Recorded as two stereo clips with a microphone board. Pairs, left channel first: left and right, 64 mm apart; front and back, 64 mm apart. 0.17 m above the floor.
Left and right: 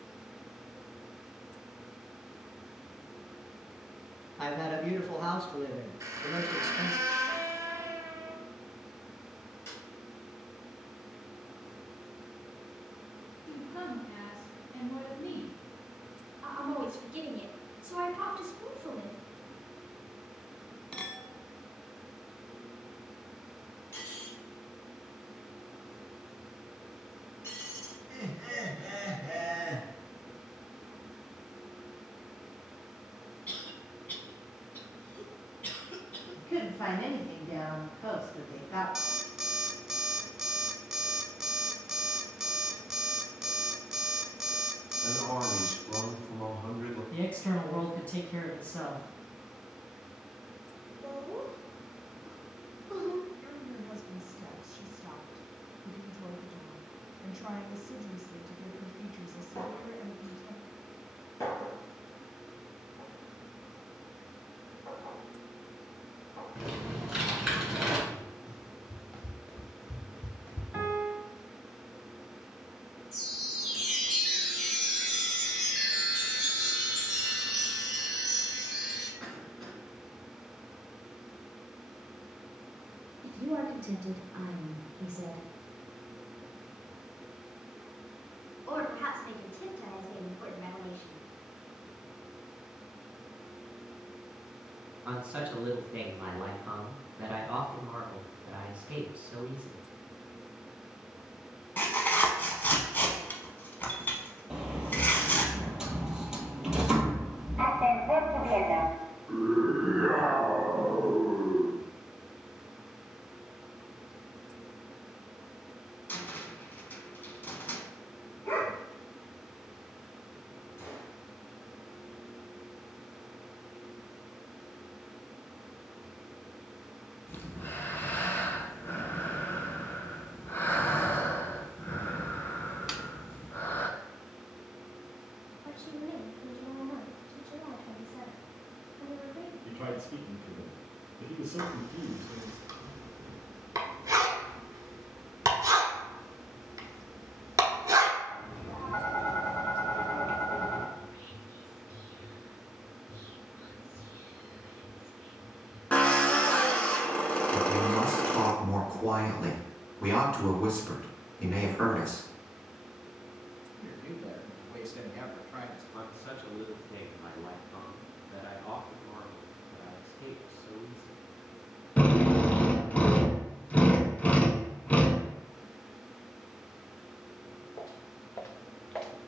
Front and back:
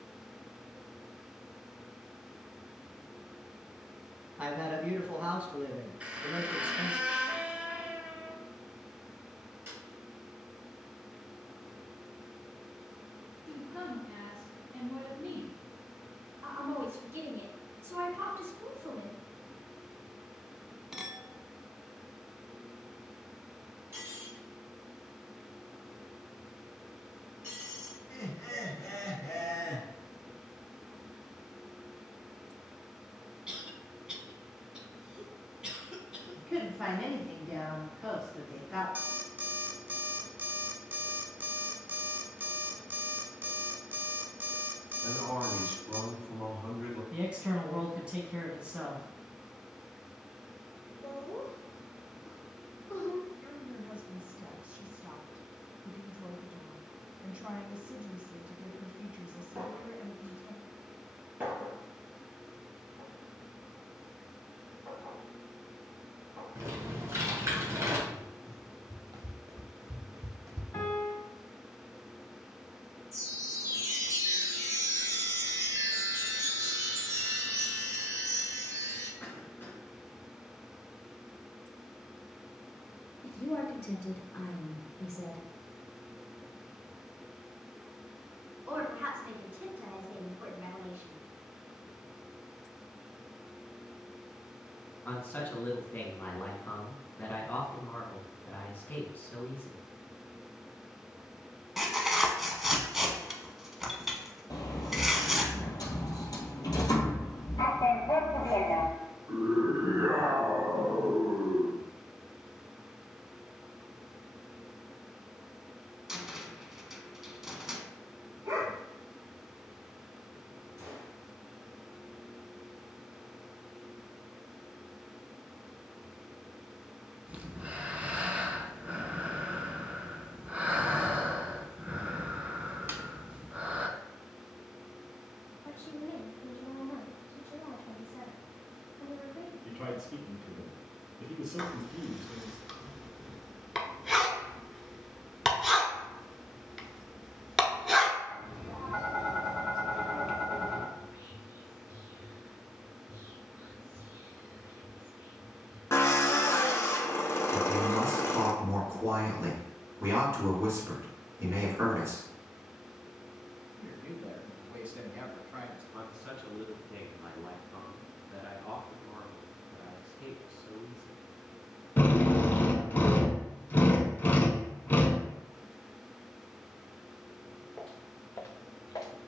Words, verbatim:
I've had a beautiful house to live in, the most expensive. You come to ask, and what of me? I I'm always forgetting it, so I popped a spoonful in. Couldn't find anything down on the coast that they thought. An army sprung from a hundred. The external world could take care of itself. Oh? Hearing her husband's steps, she stopped, looking toward the door, and trying assiduously to give her features a severe and intent. If you are contented, I am, he said. Or perhaps may contempt has made an important revelation. On such a little thing my life hung, that I often marveled that I escaped so easily. Atención gobierno. She remained from July ninth to July twenty-seventh, and there were great... He tried speaking to him, but he was so confused as... We must talk more quietly. We ought to have whispered. He may have heard us. You knew better than to waste any effort trying to... On such a little thing my life hung, that I often marveled that I escaped so easily.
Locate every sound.
4.4 s a man speaking: 165° left, 1.0 m
6.0 s a squeak: 110° right, 0.7 m
9.7 s a snare drum: 135° left, 2.5 m
13.5 s a woman speaking: 125° left, 1.4 m
16.4 s a woman speaking: 160° right, 1.9 m
20.9 s a clink: 115° left, 0.6 m
23.9 s cutlery clinking: 135° left, 1.8 m
28.1 s laughter: 15° right, 2 m
33.5 s a cough: 115° left, 1.3 m
36.4 s a woman speaking: 105° left, 1.4 m
39.0 s an alarm clock: 165° right, 0.5 m
45.0 s a man speaking: 150° left, 2.0 m
47.1 s a man speaking: 125° left, 1.2 m
51.0 s laughter: 10° left, 1.4 m
53.4 s a woman speaking: 160° right, 1.0 m
59.5 s a clink: 120° left, 2 m
66.5 s typing on a keyboard: 175° right, 1.6 m
68.1 s running footsteps: straight behind, 2.5 m; by 70.6 s 135° left, 0.5 m
70.7 s a piano: 30° right, 1.5 m
73.1 s a chime: straight behind, 2.5 m
79.2 s a cough: 5° left, 1.9 m
83.2 s a woman speaking: 40° right, 1.8 m
88.7 s a woman speaking: 130° left, 2 m
95.0 s a man speaking: 35° right, 1.2 m
101.8 s tearing paper: 100° left, 0.8 m
104.5 s a sliding door: 10° right, 1.1 m
109.3 s a scream: 170° right, 2 m
116.1 s a cupboard door: 100° left, 0.6 m
118.5 s a dog barking: 145° left, 1.4 m
120.8 s a gunshot: 135° left, 2.5 m
127.3 s breathing: 120° left, 0.6 m
132.9 s a snare drum: 170° right, 0.5 m
135.6 s a woman speaking: 30° left, 1.9 m
139.6 s a man speaking: 100° right, 1.0 m
141.6 s writing: 90° right, 0.8 m
148.3 s tapping: 100° left, 1.2 m
150.9 s whispering: 130° left, 2 m
155.9 s a drill: 25° left, 0.6 m
157.5 s a man speaking: 160° left, 2 m
163.8 s a man speaking: 175° right, 1.2 m
165.9 s a man speaking: 110° left, 2 m
172.0 s a drill: 40° left, 0.5 m
177.8 s footsteps: 85° left, 0.9 m; by 179.1 s 5° left, 1.2 m